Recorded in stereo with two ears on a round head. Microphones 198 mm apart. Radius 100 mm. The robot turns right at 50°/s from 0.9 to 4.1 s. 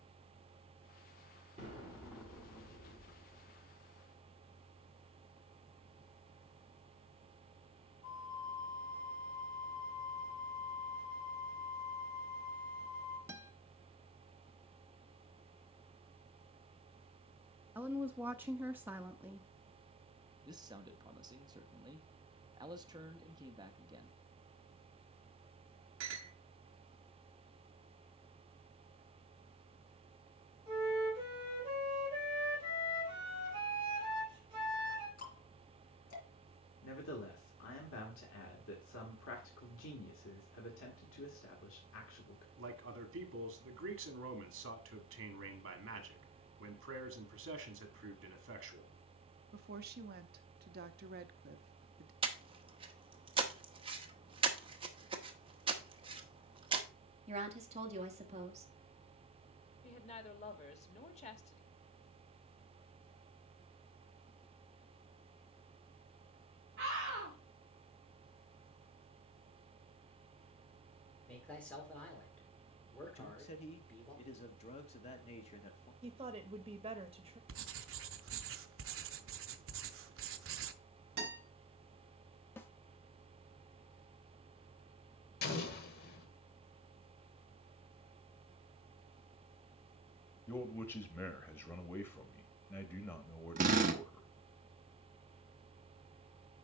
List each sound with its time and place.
1.6 s an explosion: 30° right, 4.5 m; by 3.7 s 75° left, 4.5 m
8.0 s a flute: 60° left (ahead or behind), 2.5 m
13.3 s a guitar: 10° right (ahead or behind), 0.6 m
17.8 s a woman speaking: 10° right (ahead or behind), 0.5 m
20.4 s a man speaking: 20° right (ahead or behind), 0.7 m
26.0 s a clink: 60° right (ahead or behind), 1.1 m
30.7 s a flute: 25° right (ahead or behind), 2.5 m
35.2 s ticking: 40° left (ahead or behind), 1.9 m
36.8 s a man speaking: 65° left (ahead or behind), 1.7 m
42.6 s a man speaking: 60° right (ahead or behind), 1.6 m
49.5 s a woman speaking: 45° right (ahead or behind), 0.6 m
52.2 s breathing: 25° right (ahead or behind), 0.8 m
57.3 s a woman speaking: 30° right (ahead or behind), 1.1 m
59.8 s a woman speaking: 30° left (ahead or behind), 1.1 m
66.8 s a scream: 50° right (ahead or behind), 1.7 m
71.3 s a man speaking: 5° left (ahead or behind), 2 m
73.2 s a man speaking: 30° left (ahead or behind), 1.0 m
76.0 s a woman speaking: 25° right (ahead or behind), 0.8 m
77.5 s writing: 65° right (ahead or behind), 0.6 m
81.2 s a guitar: 45° right (ahead or behind), 4.5 m
82.6 s a snare drum: 10° left (ahead or behind), 0.6 m
85.4 s an explosion: 45° left (ahead or behind), 1.3 m
90.5 s a man speaking: 10° left (ahead or behind), 1.1 m
93.6 s a drill: 35° right (ahead or behind), 0.9 m